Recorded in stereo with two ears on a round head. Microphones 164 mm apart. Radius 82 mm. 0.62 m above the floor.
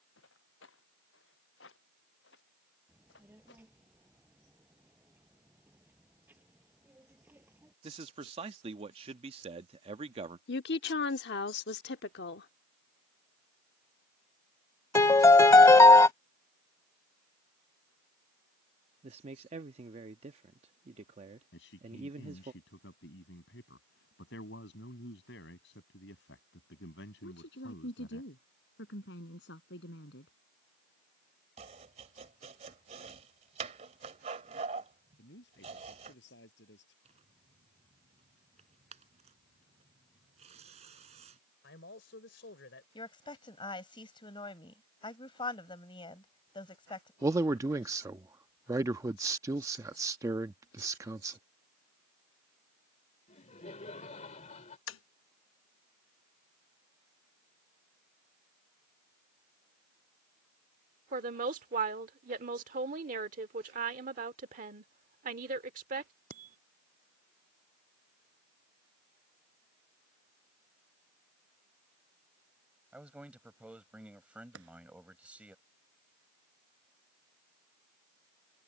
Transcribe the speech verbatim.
This is precisely what should be said to every government. Yuki-chan's house was typical. This makes everything very different, he declared, As she and came even in, his vo- she took up the evening paper, but there was no news there except to the effect that the convention what was closed. What should you like me to do? Her companion softly demanded. The newspapers have criticized it as... I am also the soldier that... Your expectant eyes ceased to annoy me. I grew fond of them in the end. Those expectant... While they were doing so, Riderhood still sat staring disconsolate. For the most wild, yet most homely narrative which I am about to pen, I neither expect... I was going to propose bringing a friend of mine over to see it.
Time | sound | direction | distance
0.2 | footsteps | 75° left (ahead or behind) | ?
2.9 | a child speaking | 10° right (ahead or behind) | ?
7.8 | a man speaking | 30° right (ahead or behind) | ?
10.5 | a woman speaking | 65° left (ahead or behind) | ?
14.9 | a piano | 15° left (ahead or behind) | ?
19.0 | a man speaking | 35° right (ahead or behind) | ?
21.5 | a man speaking | 65° left (ahead or behind) | ?
27.2 | a woman speaking | 70° left (ahead or behind) | ?
31.6 | chopping | 35° right (ahead or behind) | ?
35.2 | a man speaking | 65° left (ahead or behind) | ?
37.0 | tearing paper | 35° right (ahead or behind) | ?
41.6 | a man speaking | 70° left (ahead or behind) | ?
43.0 | a woman speaking | 30° left (ahead or behind) | ?
47.2 | a man speaking | 15° right (ahead or behind) | ?
53.3 | laughter | 40° left (ahead or behind) | ?
54.9 | tapping | 75° left (ahead or behind) | ?
61.1 | a woman speaking | 45° right (ahead or behind) | ?
66.3 | a bicycle bell | 45° right (ahead or behind) | ?
72.9 | a man speaking | 5° right (ahead or behind) | ?
74.5 | a dropped coin | 85° right | ?